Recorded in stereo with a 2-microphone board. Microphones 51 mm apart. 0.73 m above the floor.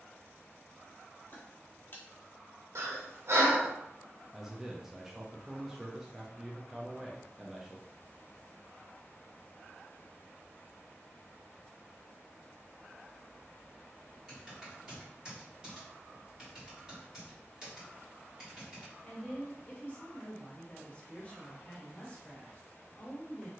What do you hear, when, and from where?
1.3 s footsteps: 40° left (ahead or behind), 0.9 m
2.8 s breathing: 60° right (ahead or behind), 0.7 m
4.3 s a man speaking: 5° right (ahead or behind), 0.6 m
14.3 s typing on a keyboard: 15° right (ahead or behind), 1.7 m
19.1 s a woman speaking: 30° left (ahead or behind), 0.9 m